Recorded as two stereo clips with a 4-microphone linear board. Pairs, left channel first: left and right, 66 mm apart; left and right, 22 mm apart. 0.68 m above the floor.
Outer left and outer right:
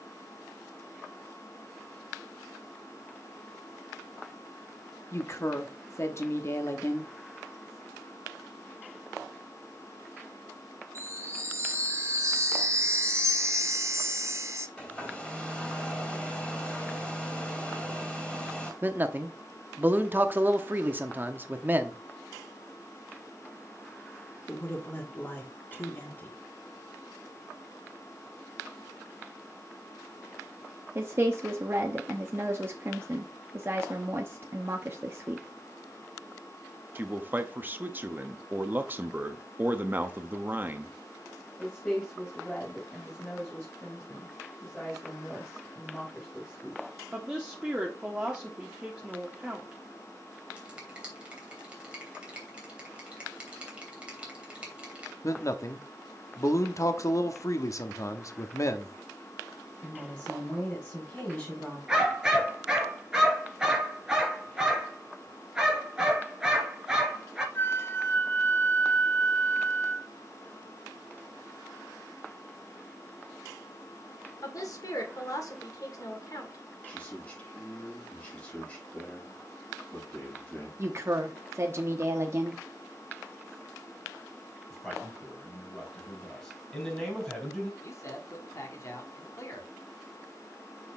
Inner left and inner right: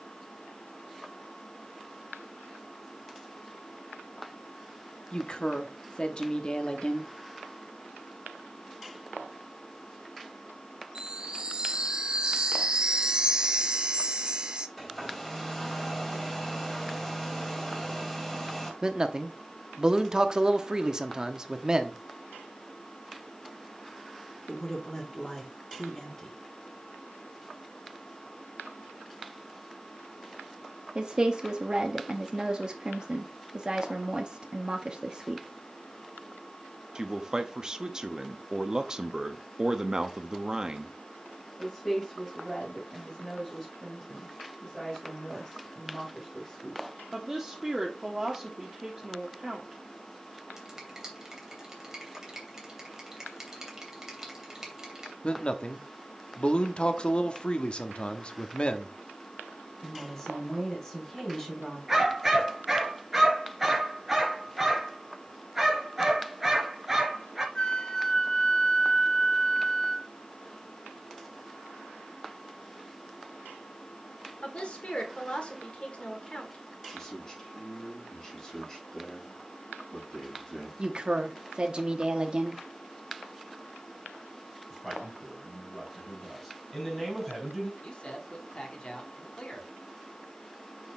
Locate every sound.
5.1 s a woman speaking: 45° left (ahead or behind), 0.8 m
10.9 s a chime: 45° right (ahead or behind), 0.7 m
14.8 s a hair dryer: 20° left (ahead or behind), 2 m
18.8 s a man speaking: 30° right (ahead or behind), 0.9 m
24.5 s a man speaking: 35° left (ahead or behind), 1.6 m
30.9 s a woman speaking: 35° right (ahead or behind), 0.7 m
37.0 s a man speaking: 30° right (ahead or behind), 0.7 m
41.6 s a woman speaking: 20° left (ahead or behind), 3 m
47.1 s a woman speaking: 15° right (ahead or behind), 1.1 m
50.6 s a finger snap: 20° right (ahead or behind), 2.5 m
55.2 s a man speaking: 55° left (ahead or behind), 0.9 m
59.8 s a woman speaking: 25° left (ahead or behind), 4.5 m
61.9 s a dog barking: 10° right (ahead or behind), 2.5 m
67.5 s a flute: 35° left (ahead or behind), 0.8 m
74.4 s a woman speaking: 65° left (ahead or behind), 2 m
76.9 s a man speaking: 15° left (ahead or behind), 4.5 m
80.8 s a woman speaking: 45° right (ahead or behind), 1.1 m
84.7 s a man speaking: 10° left (ahead or behind), 4.5 m
87.8 s a man speaking: 50° left (ahead or behind), 2 m